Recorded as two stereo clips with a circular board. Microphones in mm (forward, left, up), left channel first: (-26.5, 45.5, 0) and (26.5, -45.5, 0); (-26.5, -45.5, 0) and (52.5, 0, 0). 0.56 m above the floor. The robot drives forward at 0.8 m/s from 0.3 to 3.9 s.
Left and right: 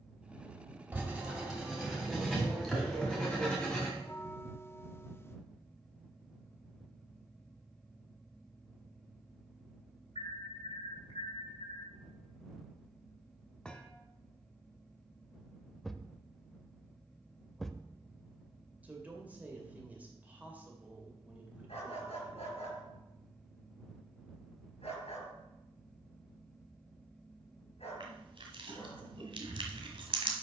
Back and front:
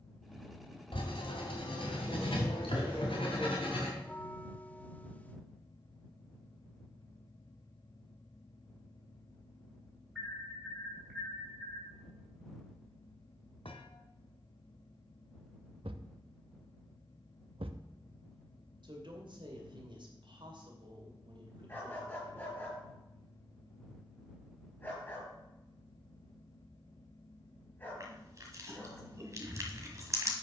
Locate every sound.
0.9 s writing: 135° right, 1.8 m; by 3.9 s 160° right, 4 m
4.0 s a bell: 155° left, 0.5 m
10.2 s an alarm: 125° left, 3 m
13.7 s a thud: 160° right, 0.8 m
15.8 s a thud: 30° left, 0.5 m
18.8 s a woman speaking: 15° left, 2.5 m
21.7 s a dog barking: 145° left, 5 m
28.0 s crushing: 25° right, 1.5 m